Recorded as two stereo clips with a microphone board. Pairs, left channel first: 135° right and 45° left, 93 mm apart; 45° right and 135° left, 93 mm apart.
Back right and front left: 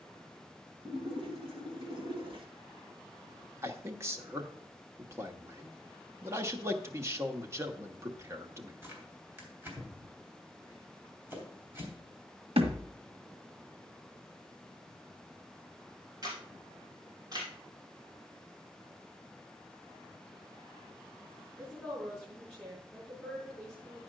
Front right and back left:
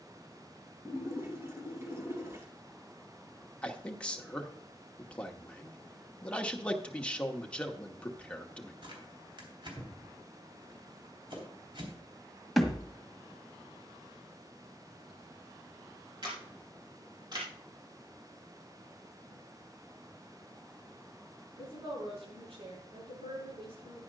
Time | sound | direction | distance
0.8 | a splash | 75° left | 1.8 m
3.6 | a man speaking | 20° left | 1.0 m
8.8 | tearing paper | 110° left | 3 m
12.6 | a thud | 45° left | 1.4 m
16.2 | a camera shutter | 95° left | 3 m
21.6 | a woman speaking | 130° left | 7 m